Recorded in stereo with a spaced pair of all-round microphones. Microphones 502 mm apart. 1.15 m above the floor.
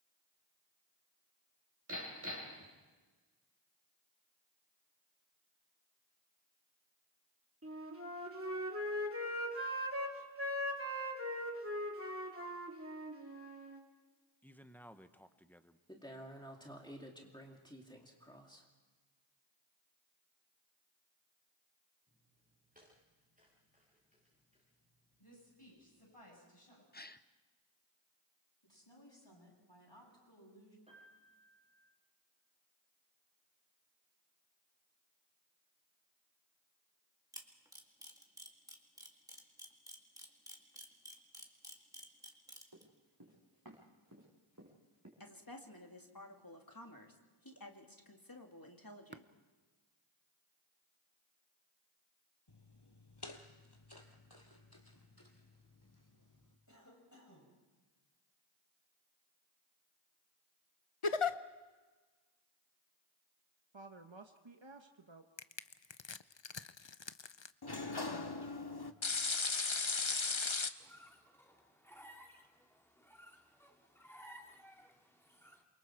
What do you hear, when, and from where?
1.9 s hammering: 30° right (ahead or behind), 3.5 m
7.6 s a flute: 25° right (ahead or behind), 2.5 m
14.4 s a man speaking: 5° left (ahead or behind), 1.0 m
15.9 s a man speaking: 10° left (ahead or behind), 2.5 m
22.1 s footsteps: 15° right (ahead or behind), 7.5 m; by 26.2 s 10° right (ahead or behind), 10 m
25.2 s a woman speaking: 85° left, 9 m
26.9 s a gasp: 20° left (ahead or behind), 0.6 m
28.6 s a woman speaking: 60° left (ahead or behind), 8 m
30.9 s a piano: 10° right (ahead or behind), 8.5 m
37.3 s a camera shutter: 5° right (ahead or behind), 2.0 m
42.7 s running footsteps: 50° right (ahead or behind), 6.5 m; by 45.1 s 30° right (ahead or behind), 6.5 m
45.2 s a woman speaking: 45° left (ahead or behind), 2.5 m
49.1 s tapping: 20° right (ahead or behind), 0.6 m
52.5 s footsteps: 55° left (ahead or behind), 1.8 m; by 56.6 s 35° left (ahead or behind), 3.5 m
56.7 s a cough: 35° left (ahead or behind), 7.5 m
61.0 s a giggle: 75° left (ahead or behind), 0.8 m
63.7 s a woman speaking: 60° right (ahead or behind), 1.1 m
65.4 s crushing: 60° left (ahead or behind), 0.7 m
67.6 s a sliding door: 50° left (ahead or behind), 1.0 m
69.0 s frying: 65° left (ahead or behind), 0.9 m
70.8 s a squeak: 5° left (ahead or behind), 2 m